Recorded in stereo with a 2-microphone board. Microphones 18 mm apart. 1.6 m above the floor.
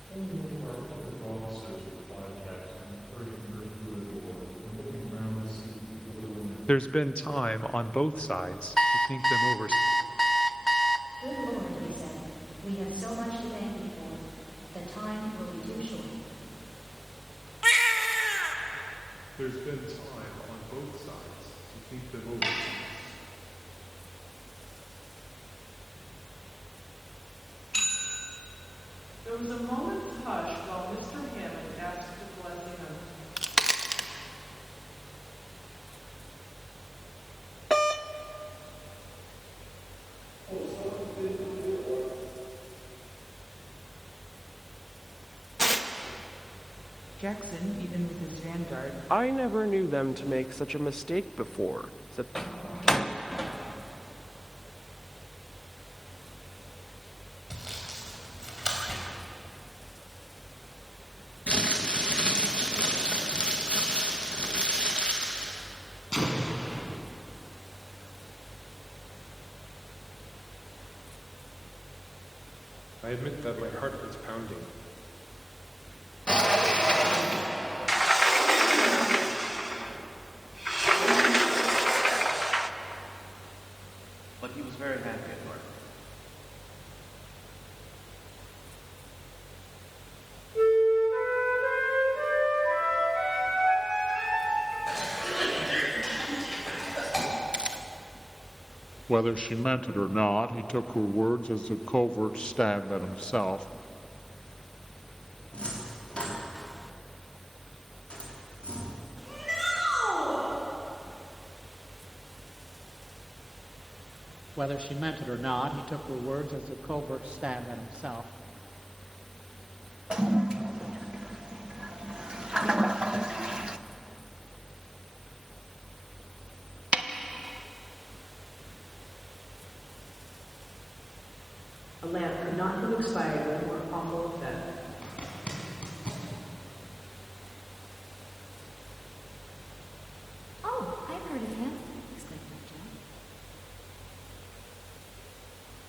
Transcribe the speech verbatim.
There's been time on both sides to think them over. Good Lord, he said, we have so much to thank you for. The time will be too short. There's been time on both sides to think them over. There was a moment's hush while Mister Hammond asked a blessing on Jackson, even with his vanguard. I never knew them to make such a mistake before. Said I admit that my heart was pounding. But he was very happy at work. Whether she meant it or not, he took her words as a covert stab at himself. Whether she meant it or not, he took her words as a covert stab at himself. A lamp could not have expired with more awful effect. Oh, I've heard of him, exclaimed Joe.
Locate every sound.
0.1 s a man speaking: 40° left (ahead or behind), 8 m
6.7 s a man speaking: 70° left (ahead or behind), 0.8 m
8.8 s an alarm clock: 35° left (ahead or behind), 0.8 m
11.2 s a woman speaking: 75° left (ahead or behind), 6 m
17.6 s a baby crying: 10° right (ahead or behind), 1.5 m
19.4 s a man speaking: 60° right (ahead or behind), 1.9 m
22.4 s a snare drum: 75° left (ahead or behind), 5.5 m
27.7 s a bell: 40° left (ahead or behind), 3 m
29.2 s a woman speaking: 80° right, 5 m
33.0 s a crack: 35° left (ahead or behind), 1.0 m
37.7 s a doorbell: 5° left (ahead or behind), 0.6 m
40.5 s a microwave: 35° left (ahead or behind), 10 m
45.6 s tearing paper: 35° right (ahead or behind), 1.2 m
47.2 s a woman speaking: 75° left (ahead or behind), 2 m
49.1 s a woman speaking: 25° left (ahead or behind), 0.6 m
52.4 s a door slam: 25° left (ahead or behind), 0.9 m
57.5 s sawing: 25° right (ahead or behind), 4.5 m
61.5 s crumpling: 75° left (ahead or behind), 2.5 m
66.1 s an explosion: 35° left (ahead or behind), 3 m
73.0 s a man speaking: 20° left (ahead or behind), 1.8 m
76.3 s a sliding door: 55° left (ahead or behind), 1.9 m
77.9 s a sliding door: 30° right (ahead or behind), 0.7 m
84.4 s a man speaking: 80° left, 2.5 m
90.5 s a flute: 70° right (ahead or behind), 6 m
94.9 s a cough: 5° right (ahead or behind), 9.5 m
97.5 s a camera shutter: 65° right (ahead or behind), 1.4 m
99.1 s a man speaking: 55° left (ahead or behind), 0.8 m
105.5 s a cupboard door: 85° left, 4.5 m
109.3 s a shout: 35° right (ahead or behind), 5.5 m
114.6 s a man speaking: 65° right (ahead or behind), 1.1 m
120.1 s a toilet flushing: 40° right (ahead or behind), 0.7 m
126.9 s a snare drum: 75° right (ahead or behind), 1.3 m
132.0 s a woman speaking: 85° left, 5 m
135.0 s a zipper: 75° left (ahead or behind), 5 m
140.6 s a woman speaking: 15° left (ahead or behind), 2.5 m